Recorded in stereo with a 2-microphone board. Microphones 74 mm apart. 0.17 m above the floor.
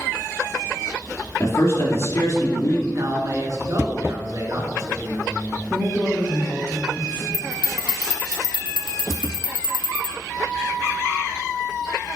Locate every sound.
1.4 s a man speaking: 50° left (ahead or behind), 2.5 m
3.0 s a man speaking: 45° right (ahead or behind), 2 m
5.7 s a woman speaking: 10° right (ahead or behind), 1.3 m
7.3 s a bell: 65° right (ahead or behind), 1.1 m